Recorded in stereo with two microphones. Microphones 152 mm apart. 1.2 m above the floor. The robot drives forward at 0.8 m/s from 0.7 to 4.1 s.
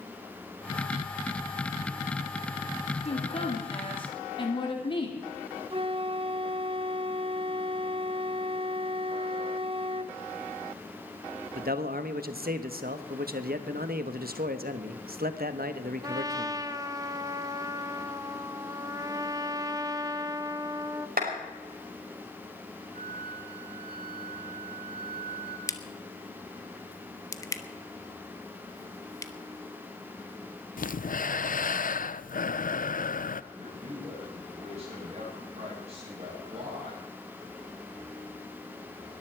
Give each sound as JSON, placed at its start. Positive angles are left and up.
{"t": 3.0, "sound": "a woman speaking", "side_deg": 45, "distance_m": 2.5}
{"t": 5.7, "sound": "a flute", "side_deg": -35, "distance_m": 0.6}
{"t": 11.6, "sound": "a man speaking", "side_deg": -80, "distance_m": 1.3}
{"t": 16.0, "sound": "a trumpet", "side_deg": -25, "distance_m": 0.8}
{"t": 21.2, "sound": "a clap", "side_deg": -80, "distance_m": 6.0}
{"t": 22.9, "sound": "a flute", "side_deg": -80, "distance_m": 4.0}
{"t": 25.7, "sound": "a crack", "side_deg": 20, "distance_m": 1.1}
{"t": 30.8, "sound": "breathing", "side_deg": 65, "distance_m": 0.6}
{"t": 33.5, "sound": "a man speaking", "side_deg": -45, "distance_m": 9.0}